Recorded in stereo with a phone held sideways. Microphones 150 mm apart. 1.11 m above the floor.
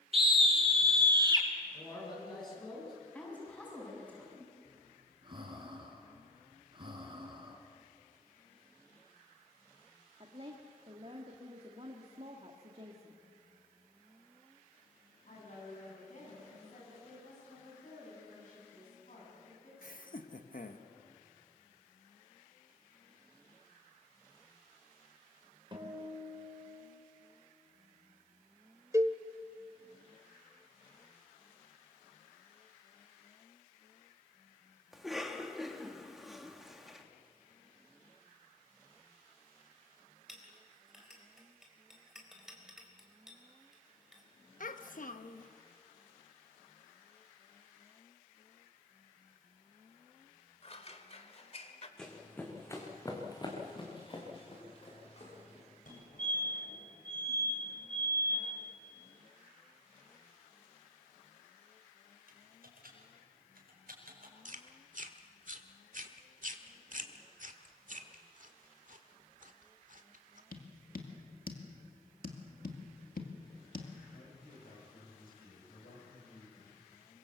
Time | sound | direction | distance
0.1 | a scream | 40° right (ahead or behind) | 3.5 m
1.7 | a man speaking | 30° left (ahead or behind) | 9 m
3.1 | a woman speaking | 10° left (ahead or behind) | 7.5 m
4.7 | breathing | 30° right (ahead or behind) | 4.5 m
10.2 | a woman speaking | 40° right (ahead or behind) | 1.9 m
15.3 | a woman speaking | 55° left (ahead or behind) | 9.5 m
19.8 | laughter | 70° left (ahead or behind) | 1.5 m
25.7 | a guitar | 30° right (ahead or behind) | 4.5 m
28.9 | a cowbell | 20° right (ahead or behind) | 0.8 m
34.9 | a cough | centre (ahead or behind) | 2.5 m
40.3 | a clink | centre (ahead or behind) | 3.5 m
44.6 | a child speaking | 65° left (ahead or behind) | 1.0 m
50.6 | scissors | 45° left (ahead or behind) | 1.7 m
52.0 | running footsteps | 5° left (ahead or behind) | 3.5 m
55.9 | a fire alarm | 65° left (ahead or behind) | 8 m
62.3 | typing on a keyboard | 85° right | 5 m
64.5 | chewing | 60° right (ahead or behind) | 1.5 m
70.5 | tapping | 75° left (ahead or behind) | 2 m
74.1 | a man speaking | 85° left | 7.5 m